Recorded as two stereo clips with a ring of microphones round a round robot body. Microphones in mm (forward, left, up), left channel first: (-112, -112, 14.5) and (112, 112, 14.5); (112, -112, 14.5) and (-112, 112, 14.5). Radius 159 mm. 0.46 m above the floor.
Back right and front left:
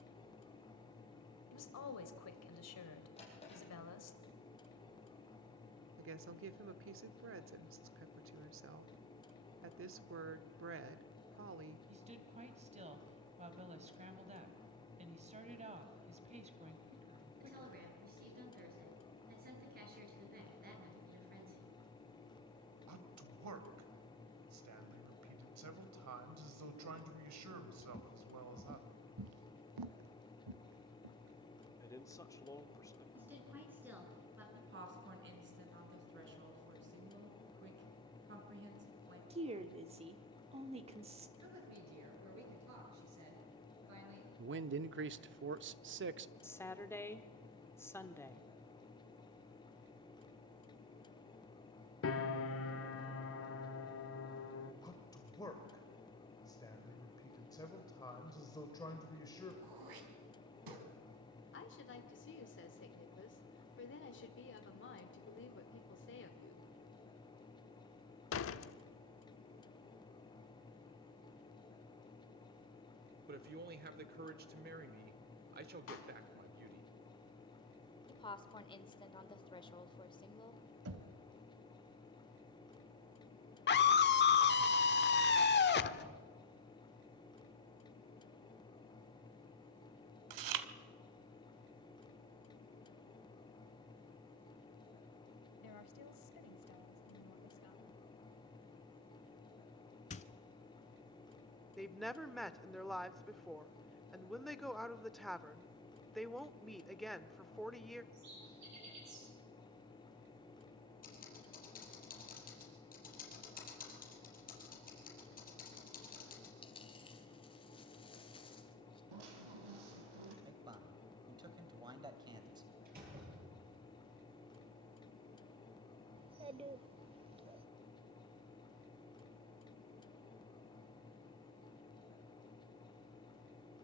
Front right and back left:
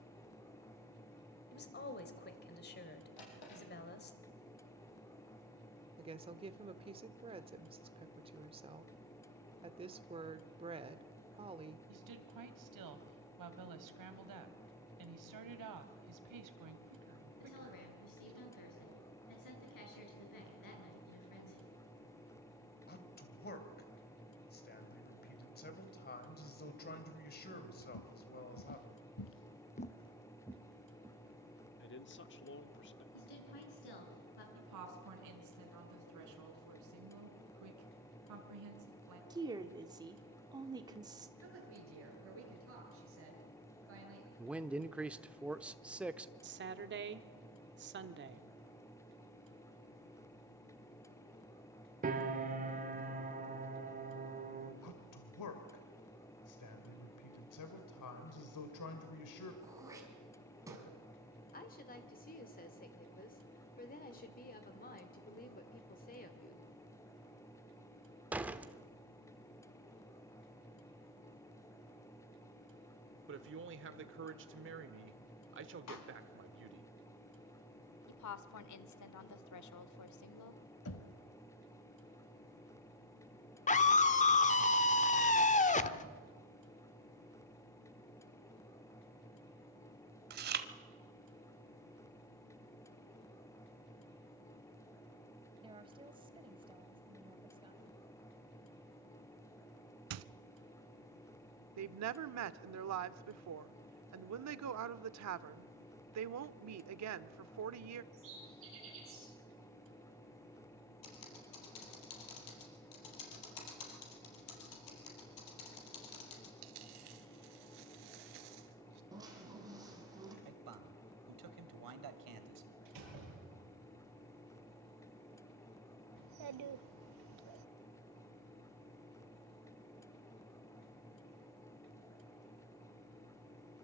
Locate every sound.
1.5 s a woman speaking: 100° right, 3 m
3.2 s a drawer: 65° right, 7 m
6.0 s a woman speaking: 70° left, 1.2 m
11.9 s a woman speaking: 115° left, 3 m
17.4 s a woman speaking: 20° right, 8 m
22.9 s a man speaking: 15° left, 3 m
27.8 s footsteps: 70° right, 1.5 m; by 31.7 s 50° left, 3 m
31.8 s a man speaking: 60° right, 1.3 m
33.1 s a woman speaking: 40° right, 7 m
34.5 s a woman speaking: 100° left, 6 m
39.3 s a woman speaking: 80° left, 1.4 m
41.4 s a woman speaking: 85° left, 9 m
44.4 s a man speaking: 50° left, 0.8 m
46.4 s a woman speaking: 150° left, 1.4 m
52.0 s a piano: 170° right, 1.9 m
54.8 s a man speaking: 60° right, 2.5 m
59.6 s throat clearing: 55° left, 4.5 m
61.5 s a woman speaking: 100° right, 1.7 m
68.3 s a door slam: 145° right, 1.0 m
73.3 s a man speaking: 95° left, 1.2 m
75.9 s a pop: 85° right, 3 m
78.1 s a woman speaking: 65° right, 1.4 m
80.8 s knocking: straight ahead, 1.6 m
83.7 s a scream: 100° right, 1.5 m
90.3 s chewing: 75° left, 1.4 m
95.6 s a woman speaking: 150° right, 2 m
100.1 s a squeak: 155° left, 0.7 m
101.8 s a woman speaking: 135° left, 1.0 m
108.1 s a bird: 85° left, 9 m
111.0 s typing on a keyboard: 70° right, 5 m
116.6 s a dropped coin: 150° left, 2.0 m
119.1 s a chime: 55° left, 4.5 m
120.5 s a man speaking: 120° left, 3 m
122.8 s a door slam: 110° left, 8.5 m
126.2 s a child speaking: 120° left, 0.8 m